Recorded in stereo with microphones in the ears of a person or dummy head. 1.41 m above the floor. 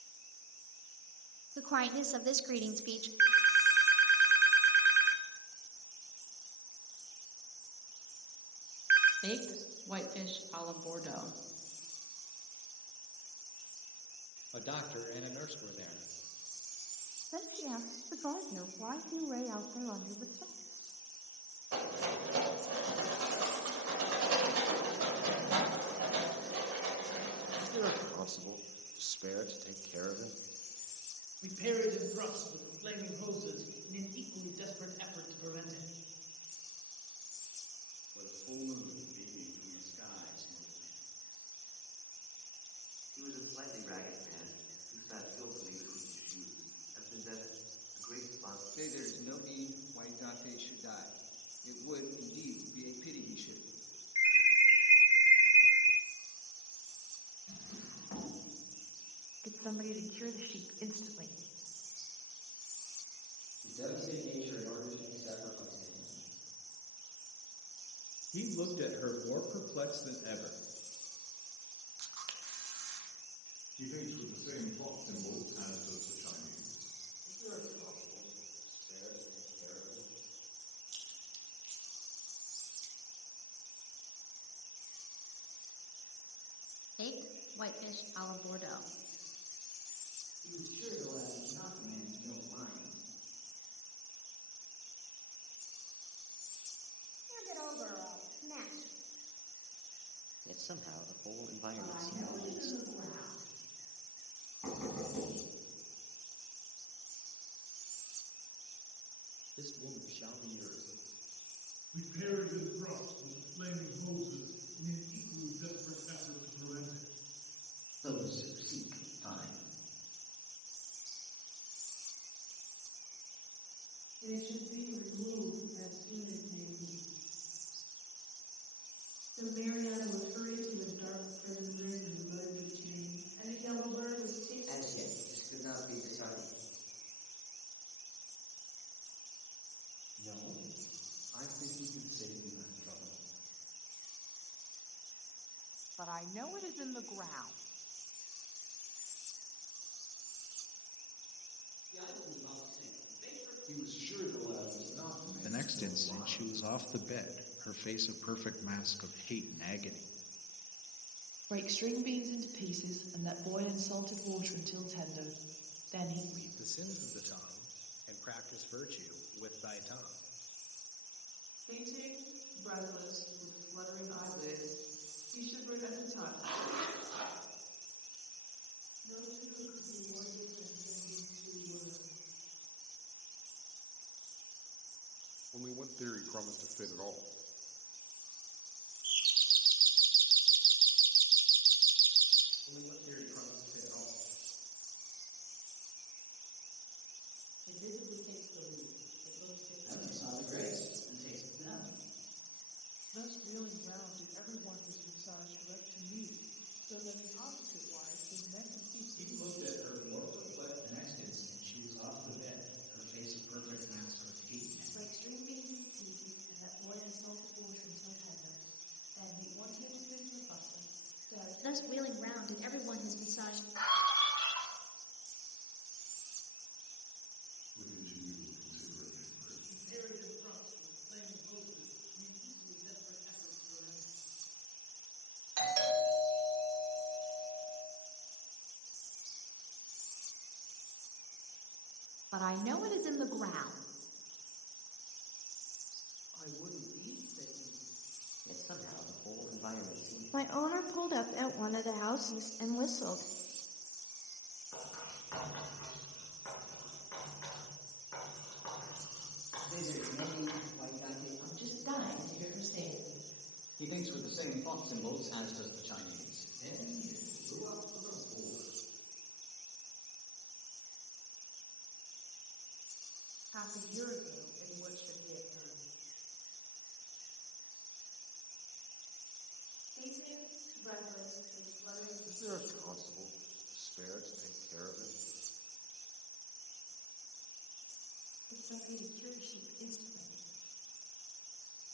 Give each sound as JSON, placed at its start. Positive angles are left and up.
{"t": 1.6, "sound": "a woman speaking", "side_deg": -75, "distance_m": 0.7}
{"t": 3.2, "sound": "a phone ringing", "side_deg": -20, "distance_m": 0.7}
{"t": 9.2, "sound": "a woman speaking", "side_deg": -5, "distance_m": 1.5}
{"t": 14.5, "sound": "a man speaking", "side_deg": 35, "distance_m": 1.1}
{"t": 17.3, "sound": "a woman speaking", "side_deg": -15, "distance_m": 0.7}
{"t": 21.7, "sound": "a rattle", "side_deg": -80, "distance_m": 5.5}
{"t": 27.6, "sound": "a man speaking", "side_deg": -60, "distance_m": 0.7}
{"t": 31.4, "sound": "a man speaking", "side_deg": -50, "distance_m": 2.5}
{"t": 38.1, "sound": "a man speaking", "side_deg": -60, "distance_m": 3.0}
{"t": 43.2, "sound": "a man speaking", "side_deg": -10, "distance_m": 3.5}
{"t": 48.8, "sound": "a man speaking", "side_deg": 70, "distance_m": 1.5}
{"t": 54.1, "sound": "an alarm", "side_deg": 30, "distance_m": 2.0}
{"t": 57.5, "sound": "a drawer", "side_deg": 65, "distance_m": 3.0}
{"t": 59.4, "sound": "a woman speaking", "side_deg": -10, "distance_m": 1.2}
{"t": 63.6, "sound": "a man speaking", "side_deg": 5, "distance_m": 3.5}
{"t": 68.3, "sound": "a man speaking", "side_deg": 55, "distance_m": 0.9}
{"t": 72.0, "sound": "a camera shutter", "side_deg": -65, "distance_m": 1.1}
{"t": 73.8, "sound": "a man speaking", "side_deg": 60, "distance_m": 1.7}
{"t": 77.2, "sound": "a man speaking", "side_deg": 30, "distance_m": 5.5}
{"t": 80.9, "sound": "a crack", "side_deg": -75, "distance_m": 6.0}
{"t": 87.0, "sound": "a woman speaking", "side_deg": 80, "distance_m": 1.2}
{"t": 90.4, "sound": "a man speaking", "side_deg": -15, "distance_m": 6.0}
{"t": 97.3, "sound": "a woman speaking", "side_deg": -15, "distance_m": 2.0}
{"t": 100.5, "sound": "a man speaking", "side_deg": -45, "distance_m": 0.8}
{"t": 101.8, "sound": "a woman speaking", "side_deg": -50, "distance_m": 6.5}
{"t": 104.6, "sound": "knocking", "side_deg": -5, "distance_m": 7.5}
{"t": 109.6, "sound": "a man speaking", "side_deg": -30, "distance_m": 1.7}
{"t": 111.9, "sound": "a man speaking", "side_deg": -80, "distance_m": 7.0}
{"t": 118.0, "sound": "a man speaking", "side_deg": 5, "distance_m": 3.0}
{"t": 124.2, "sound": "a woman speaking", "side_deg": 15, "distance_m": 5.0}
{"t": 129.4, "sound": "a woman speaking", "side_deg": -80, "distance_m": 3.5}
{"t": 134.7, "sound": "a man speaking", "side_deg": 55, "distance_m": 3.0}
{"t": 140.2, "sound": "a man speaking", "side_deg": -15, "distance_m": 2.5}
{"t": 146.0, "sound": "a woman speaking", "side_deg": 0, "distance_m": 0.5}
{"t": 151.9, "sound": "a man speaking", "side_deg": 60, "distance_m": 6.0}
{"t": 153.7, "sound": "a man speaking", "side_deg": 5, "distance_m": 3.0}
{"t": 155.4, "sound": "a man speaking", "side_deg": 50, "distance_m": 0.8}
{"t": 161.5, "sound": "a woman speaking", "side_deg": -45, "distance_m": 1.3}
{"t": 166.3, "sound": "a man speaking", "side_deg": 65, "distance_m": 0.8}
{"t": 171.7, "sound": "a woman speaking", "side_deg": -80, "distance_m": 3.5}
{"t": 176.4, "sound": "a zipper", "side_deg": -65, "distance_m": 3.5}
{"t": 179.0, "sound": "a woman speaking", "side_deg": -90, "distance_m": 3.5}
{"t": 185.5, "sound": "a man speaking", "side_deg": -5, "distance_m": 0.7}
{"t": 189.0, "sound": "a doorbell", "side_deg": -45, "distance_m": 0.9}
{"t": 192.7, "sound": "a man speaking", "side_deg": 85, "distance_m": 2.0}
{"t": 197.7, "sound": "a man speaking", "side_deg": -65, "distance_m": 1.6}
{"t": 199.8, "sound": "a man speaking", "side_deg": -25, "distance_m": 4.5}
{"t": 203.1, "sound": "a woman speaking", "side_deg": 30, "distance_m": 1.5}
{"t": 209.1, "sound": "a man speaking", "side_deg": -55, "distance_m": 6.5}
{"t": 210.8, "sound": "a man speaking", "side_deg": -55, "distance_m": 3.5}
{"t": 214.9, "sound": "a woman speaking", "side_deg": 85, "distance_m": 2.5}
{"t": 221.6, "sound": "a woman speaking", "side_deg": 65, "distance_m": 1.3}
{"t": 223.8, "sound": "a scream", "side_deg": 20, "distance_m": 4.5}
{"t": 227.8, "sound": "a man speaking", "side_deg": -15, "distance_m": 5.0}
{"t": 229.7, "sound": "a man speaking", "side_deg": -85, "distance_m": 4.5}
{"t": 235.6, "sound": "a doorbell", "side_deg": -85, "distance_m": 6.5}
{"t": 242.3, "sound": "a woman speaking", "side_deg": -70, "distance_m": 1.0}
{"t": 246.3, "sound": "a woman speaking", "side_deg": 15, "distance_m": 1.8}
{"t": 248.4, "sound": "a man speaking", "side_deg": 40, "distance_m": 1.6}
{"t": 250.3, "sound": "a woman speaking", "side_deg": 20, "distance_m": 0.6}
{"t": 254.7, "sound": "writing", "side_deg": 15, "distance_m": 5.5}
{"t": 259.7, "sound": "a man speaking", "side_deg": 25, "distance_m": 2.5}
{"t": 261.4, "sound": "a woman speaking", "side_deg": -60, "distance_m": 3.0}
{"t": 263.8, "sound": "a man speaking", "side_deg": 25, "distance_m": 1.9}
{"t": 266.6, "sound": "a man speaking", "side_deg": -50, "distance_m": 5.0}
{"t": 273.5, "sound": "a woman speaking", "side_deg": -65, "distance_m": 1.6}
{"t": 280.0, "sound": "a woman speaking", "side_deg": 60, "distance_m": 4.5}
{"t": 282.3, "sound": "a man speaking", "side_deg": -25, "distance_m": 1.2}
{"t": 288.5, "sound": "a woman speaking", "side_deg": 80, "distance_m": 2.0}